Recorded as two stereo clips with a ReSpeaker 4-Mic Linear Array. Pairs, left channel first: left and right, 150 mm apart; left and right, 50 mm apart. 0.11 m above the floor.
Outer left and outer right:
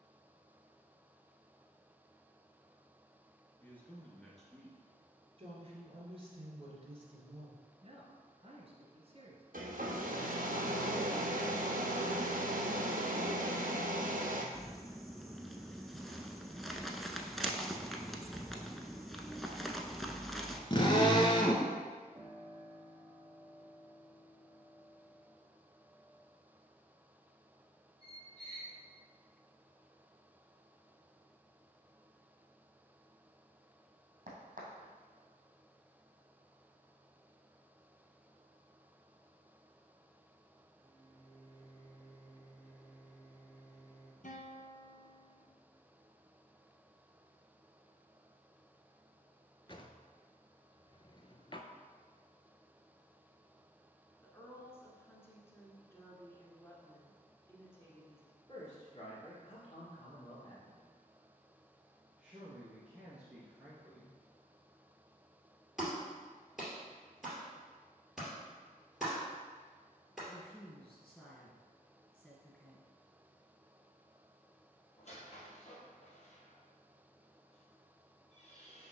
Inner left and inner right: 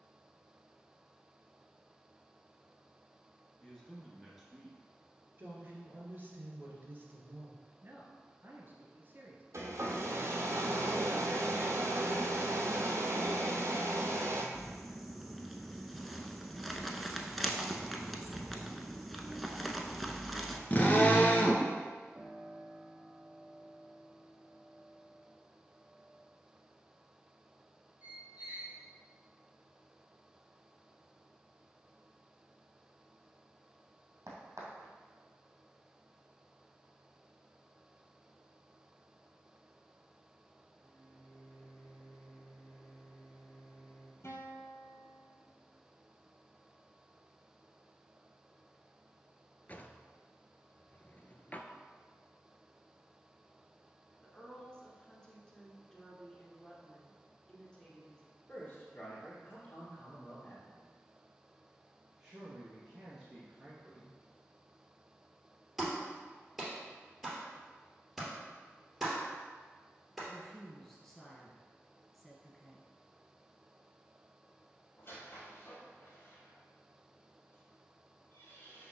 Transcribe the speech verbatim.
He is coming next week. John, can you understand what it is to know? No, I am speaking seriously. The Earls of Huntington, Derby, and Rutland imitated each First, driver, how come Commonwealth Avenue? Surely we can speak frankly. Refuse, sire, said Fouquet.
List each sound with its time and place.
3.6 s a man speaking: 15° left (ahead or behind), 1.6 m; by 5.3 s 5° right (ahead or behind), 2.5 m
5.4 s a woman speaking: 40° right (ahead or behind), 1.9 m
7.8 s a man speaking: 40° right (ahead or behind), 1.4 m
9.5 s a hair dryer: 70° right (ahead or behind), 1.1 m
14.5 s crumpling: centre (ahead or behind), 0.6 m
20.7 s a drill: 35° left (ahead or behind), 0.9 m
22.1 s a piano: 20° right (ahead or behind), 3 m
28.0 s a squeak: 30° right (ahead or behind), 2.0 m
34.3 s a crack: 65° right (ahead or behind), 2 m
40.8 s a microwave: 25° left (ahead or behind), 1.3 m
44.2 s a guitar: 60° left (ahead or behind), 1.2 m
49.7 s a drawer: 35° left (ahead or behind), 0.5 m
54.2 s a woman speaking: 15° left (ahead or behind), 1.4 m
58.5 s a man speaking: 30° left (ahead or behind), 1.7 m
62.2 s a man speaking: 10° right (ahead or behind), 1.5 m
65.8 s a clap: 5° right (ahead or behind), 2.5 m
70.3 s a woman speaking: 10° left (ahead or behind), 1.8 m
75.0 s a squeak: 50° left (ahead or behind), 1.7 m